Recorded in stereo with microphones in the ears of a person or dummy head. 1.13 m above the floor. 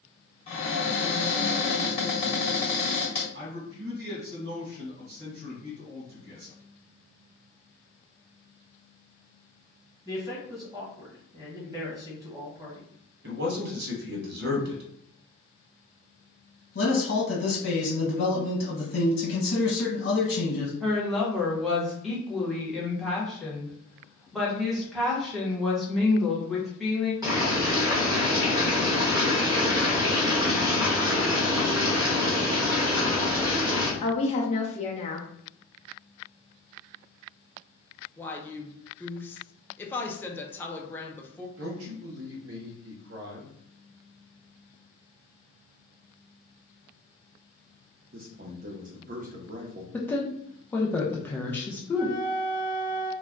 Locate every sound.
0.5 s a cupboard door: 45° left (ahead or behind), 1.1 m
3.3 s a man speaking: 60° right (ahead or behind), 1.3 m
10.1 s a man speaking: 10° right (ahead or behind), 1.3 m
13.2 s a man speaking: 70° right (ahead or behind), 1.1 m
16.8 s a man speaking: 60° left (ahead or behind), 1.3 m
20.8 s a woman speaking: centre (ahead or behind), 0.8 m
27.2 s boiling: 10° right (ahead or behind), 0.9 m
34.0 s a woman speaking: 30° left (ahead or behind), 0.7 m
38.2 s a woman speaking: 5° left (ahead or behind), 0.6 m
41.6 s a man speaking: 65° right (ahead or behind), 0.6 m
48.1 s a man speaking: 40° right (ahead or behind), 0.7 m
49.9 s a woman speaking: 15° left (ahead or behind), 0.6 m
52.0 s a flute: 5° right (ahead or behind), 0.6 m